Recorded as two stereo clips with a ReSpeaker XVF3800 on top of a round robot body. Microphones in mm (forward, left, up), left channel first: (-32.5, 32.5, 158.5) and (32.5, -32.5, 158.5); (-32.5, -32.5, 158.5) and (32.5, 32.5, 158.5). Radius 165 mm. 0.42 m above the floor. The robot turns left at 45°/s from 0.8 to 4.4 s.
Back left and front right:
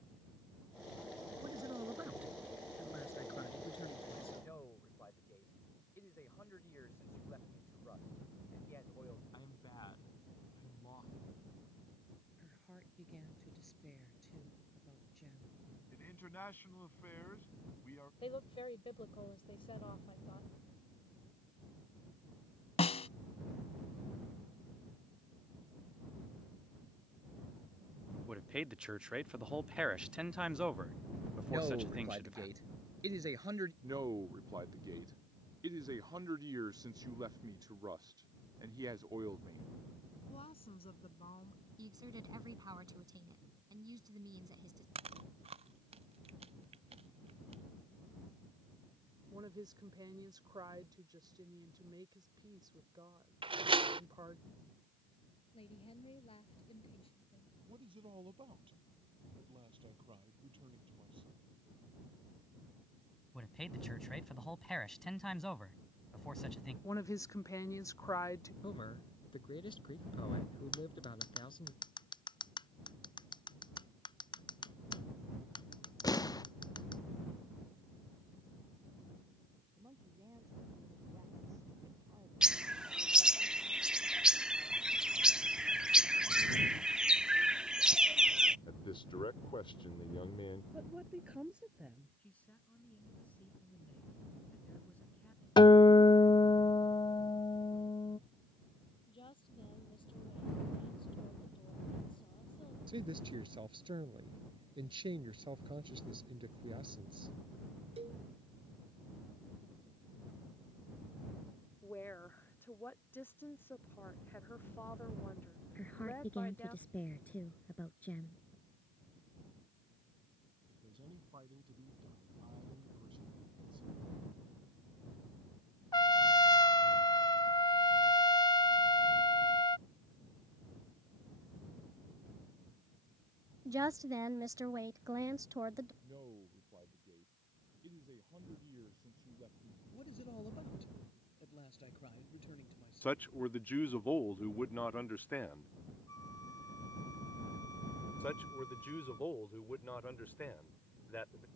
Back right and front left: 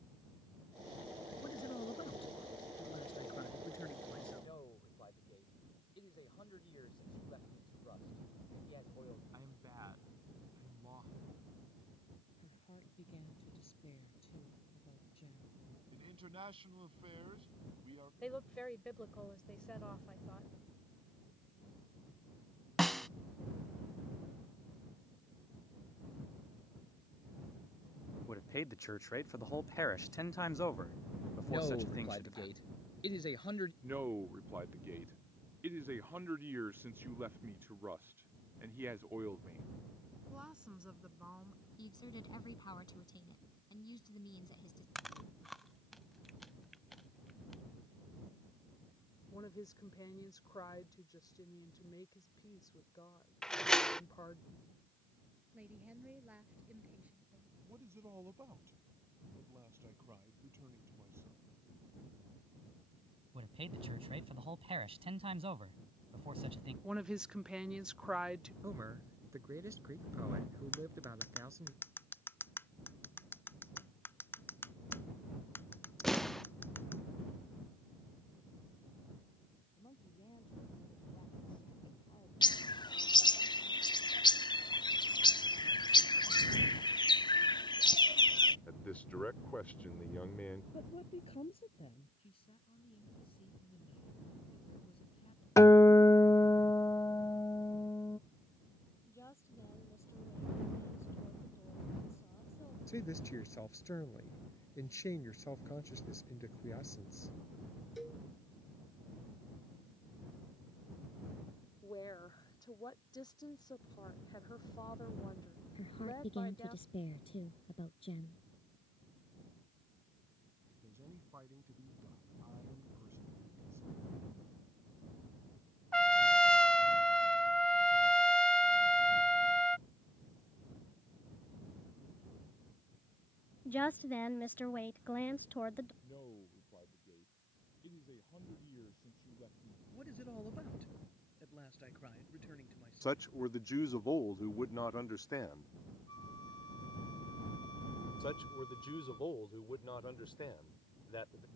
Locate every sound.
1.4 s a man speaking: 85° right; by 4.5 s 140° left
4.4 s a man speaking: 160° right
9.3 s a man speaking: 95° left
12.4 s a woman speaking: 135° right
15.9 s a man speaking: 65° left
18.2 s a woman speaking: 145° left
22.8 s a snare drum: 135° left
28.3 s a man speaking: 120° right
31.5 s a man speaking: 95° right
33.8 s a man speaking: 15° right
40.3 s a woman speaking: 125° left
41.8 s a woman speaking: 90° right
45.0 s chewing: 45° right
49.3 s a woman speaking: 90° right
53.4 s a door slam: 50° right
55.5 s a woman speaking: 120° left
57.6 s a man speaking: 20° right
63.3 s a man speaking: 50° left
66.8 s a woman speaking: 120° left
68.6 s a man speaking: 105° left
70.7 s cutlery clinking: 160° left
76.0 s an explosion: 140° left
79.8 s a woman speaking: 100° right
82.4 s a bird: 125° right
88.7 s a man speaking: 150° left
90.7 s a woman speaking: 125° right
92.2 s a man speaking: 150° right
95.6 s a guitar: 170° left
99.1 s a woman speaking: 165° left
102.9 s a man speaking: 75° right
108.0 s a cowbell: 45° right
111.8 s a woman speaking: 160° right
115.8 s a woman speaking: 150° right
120.7 s a man speaking: 20° right
125.9 s a trumpet: 145° left
133.7 s a woman speaking: 75° right
136.0 s a man speaking: 90° right
139.9 s a man speaking: 150° left
143.0 s a man speaking: 160° right
146.1 s a flute: 175° right
148.2 s a man speaking: 155° right